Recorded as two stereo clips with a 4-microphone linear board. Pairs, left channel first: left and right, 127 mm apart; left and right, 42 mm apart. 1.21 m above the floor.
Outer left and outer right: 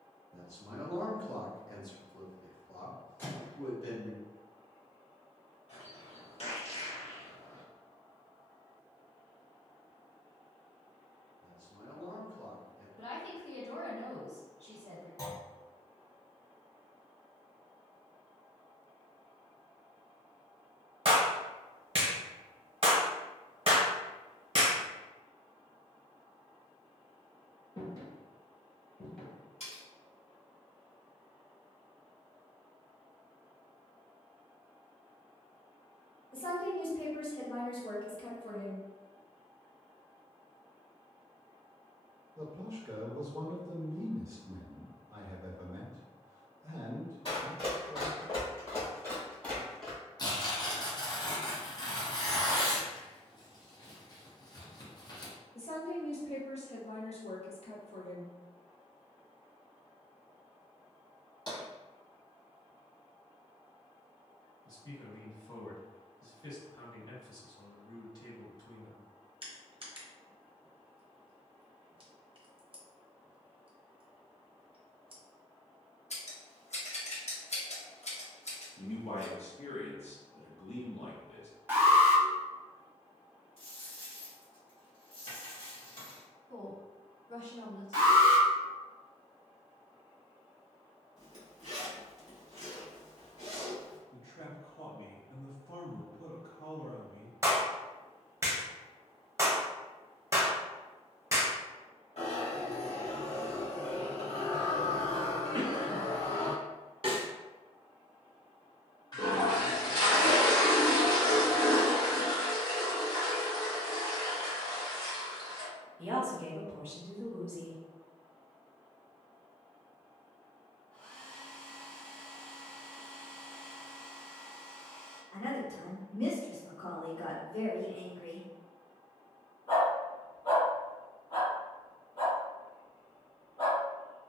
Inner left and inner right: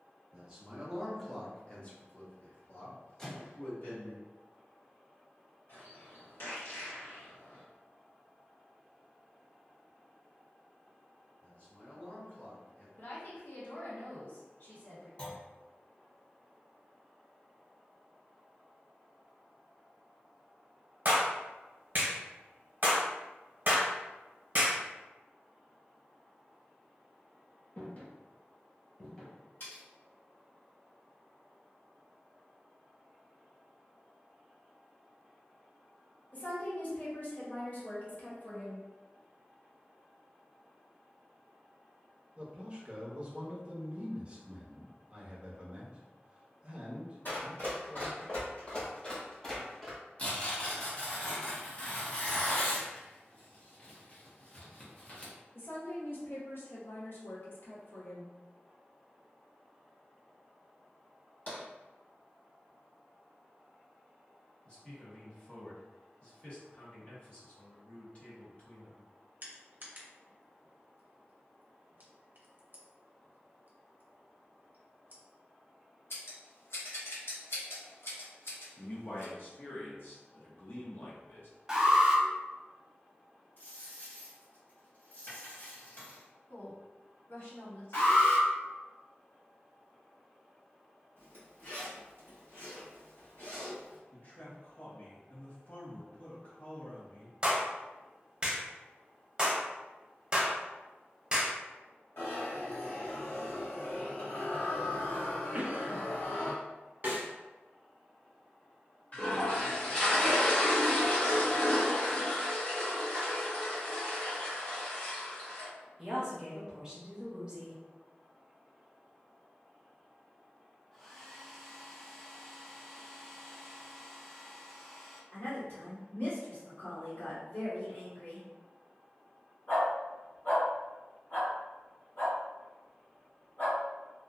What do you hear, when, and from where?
0.3 s a man speaking: 25° right (ahead or behind), 0.7 m; by 4.2 s 55° left (ahead or behind), 1.7 m
3.2 s a microwave: 20° left (ahead or behind), 1.0 m
5.7 s a bird: 60° left (ahead or behind), 1.4 m
11.4 s a man speaking: 60° left (ahead or behind), 1.5 m
13.0 s a woman speaking: 60° left (ahead or behind), 1.6 m
15.2 s a clunk: 25° left (ahead or behind), 0.6 m
21.1 s a clap: 50° right (ahead or behind), 0.7 m
27.8 s footsteps: 35° left (ahead or behind), 1.4 m; by 29.4 s 5° left (ahead or behind), 1.2 m
29.6 s cutlery clinking: 60° left (ahead or behind), 1.6 m
36.3 s a woman speaking: 45° left (ahead or behind), 1.0 m
42.4 s a man speaking: 25° right (ahead or behind), 0.7 m
47.2 s running footsteps: 50° left (ahead or behind), 1.8 m; by 50.0 s centre (ahead or behind), 1.3 m
50.2 s tearing paper: 35° left (ahead or behind), 0.7 m
55.5 s a woman speaking: 60° left (ahead or behind), 0.8 m
61.5 s tapping: 40° left (ahead or behind), 1.5 m
64.7 s a man speaking: 35° left (ahead or behind), 1.2 m
69.4 s crushing: 45° right (ahead or behind), 0.6 m
76.1 s scissors: 65° left (ahead or behind), 0.6 m
78.8 s a man speaking: 65° left (ahead or behind), 0.9 m
81.7 s an alarm: 15° right (ahead or behind), 0.7 m
83.6 s a dropped coin: 50° left (ahead or behind), 1.9 m
86.5 s a woman speaking: 80° left, 1.5 m
87.9 s an alarm: 90° left, 1.2 m
91.2 s a zipper: 70° left (ahead or behind), 1.6 m
94.1 s a man speaking: 55° left (ahead or behind), 1.2 m
97.4 s a clap: 25° right (ahead or behind), 0.7 m
102.2 s a zipper: 60° left (ahead or behind), 1.0 m
105.5 s a cough: 40° right (ahead or behind), 0.5 m
107.0 s a snare drum: 50° right (ahead or behind), 0.8 m
109.1 s a toilet flushing: 35° left (ahead or behind), 0.9 m
116.0 s a woman speaking: 20° right (ahead or behind), 0.8 m
120.9 s a hair dryer: 10° left (ahead or behind), 0.6 m
125.3 s a woman speaking: 60° left (ahead or behind), 1.4 m
129.7 s a dog barking: 45° left (ahead or behind), 1.7 m